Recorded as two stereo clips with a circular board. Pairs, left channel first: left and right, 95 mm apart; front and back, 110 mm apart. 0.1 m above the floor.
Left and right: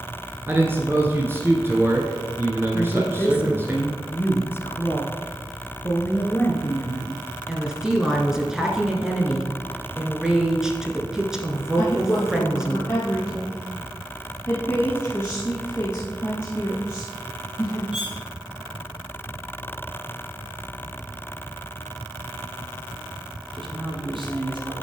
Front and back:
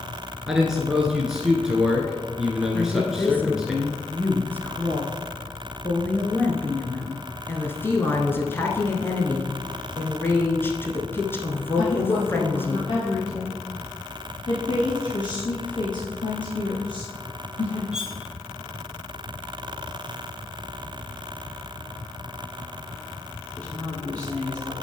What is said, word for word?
I didn't suppose you'd stoop to work, even under such circumstances. Youths crawled, holding a lamp in them, and the feline was attacking an enemy, enraged to the pitch of vocal frenzy. Everything had bathed her sweet face with my tears, and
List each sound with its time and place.
0.5 s a man speaking: 100° right, 1.2 m
2.7 s a woman speaking: 55° left, 1.2 m
7.5 s a woman speaking: 15° right, 1.1 m
11.8 s a woman speaking: 30° left, 2 m
17.9 s cutlery clinking: 95° left, 1.6 m
23.5 s a man speaking: 80° right, 2.5 m